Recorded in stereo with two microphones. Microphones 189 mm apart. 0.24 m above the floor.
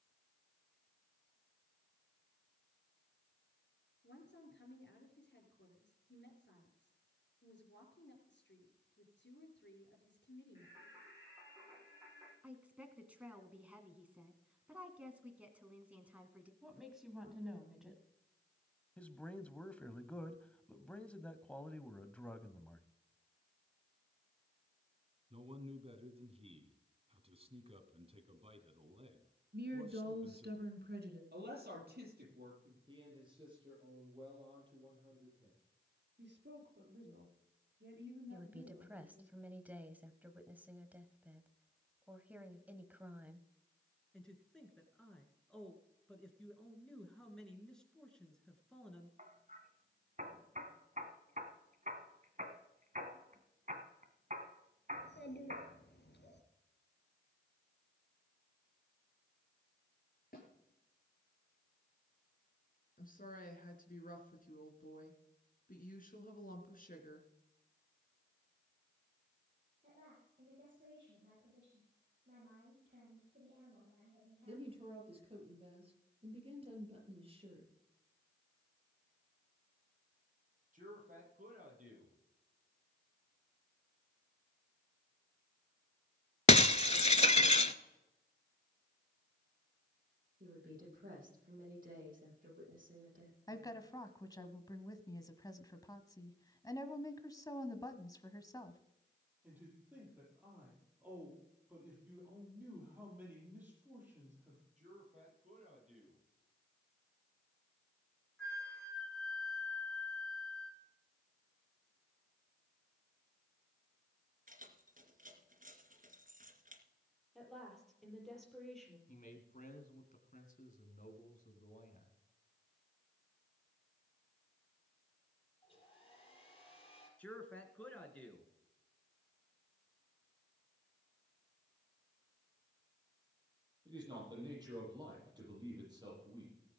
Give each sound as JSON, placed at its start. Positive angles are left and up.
{"t": 4.0, "sound": "a woman speaking", "side_deg": 70, "distance_m": 5.0}
{"t": 10.6, "sound": "singing", "side_deg": -20, "distance_m": 8.0}
{"t": 12.4, "sound": "a woman speaking", "side_deg": -10, "distance_m": 1.9}
{"t": 16.6, "sound": "a woman speaking", "side_deg": 0, "distance_m": 1.9}
{"t": 19.0, "sound": "a man speaking", "side_deg": 5, "distance_m": 1.1}
{"t": 25.3, "sound": "a man speaking", "side_deg": -35, "distance_m": 1.7}
{"t": 29.5, "sound": "a woman speaking", "side_deg": -60, "distance_m": 3.0}
{"t": 31.3, "sound": "a woman speaking", "side_deg": -55, "distance_m": 7.0}
{"t": 32.9, "sound": "a man speaking", "side_deg": -25, "distance_m": 5.0}
{"t": 36.2, "sound": "a woman speaking", "side_deg": -65, "distance_m": 5.0}
{"t": 38.3, "sound": "a woman speaking", "side_deg": -10, "distance_m": 1.2}
{"t": 44.1, "sound": "a man speaking", "side_deg": 5, "distance_m": 3.0}
{"t": 49.2, "sound": "hammering", "side_deg": -45, "distance_m": 2.0}
{"t": 54.9, "sound": "a child speaking", "side_deg": 65, "distance_m": 3.5}
{"t": 60.3, "sound": "a snare drum", "side_deg": 50, "distance_m": 5.0}
{"t": 63.0, "sound": "a woman speaking", "side_deg": 50, "distance_m": 3.5}
{"t": 69.8, "sound": "a woman speaking", "side_deg": -50, "distance_m": 7.0}
{"t": 74.5, "sound": "a woman speaking", "side_deg": -30, "distance_m": 5.5}
{"t": 80.7, "sound": "a man speaking", "side_deg": -45, "distance_m": 6.5}
{"t": 86.5, "sound": "breaking glass", "side_deg": 35, "distance_m": 0.7}
{"t": 90.4, "sound": "a woman speaking", "side_deg": -45, "distance_m": 8.5}
{"t": 93.5, "sound": "a woman speaking", "side_deg": 20, "distance_m": 1.3}
{"t": 99.4, "sound": "a man speaking", "side_deg": -10, "distance_m": 7.5}
{"t": 104.8, "sound": "a man speaking", "side_deg": -40, "distance_m": 7.0}
{"t": 108.4, "sound": "a flute", "side_deg": 5, "distance_m": 4.5}
{"t": 114.5, "sound": "keys jangling", "side_deg": -45, "distance_m": 2.0}
{"t": 117.3, "sound": "a woman speaking", "side_deg": 0, "distance_m": 6.5}
{"t": 119.1, "sound": "a man speaking", "side_deg": 45, "distance_m": 2.5}
{"t": 125.6, "sound": "a hair dryer", "side_deg": 30, "distance_m": 5.0}
{"t": 127.2, "sound": "a man speaking", "side_deg": 5, "distance_m": 3.0}
{"t": 133.8, "sound": "a man speaking", "side_deg": -20, "distance_m": 8.0}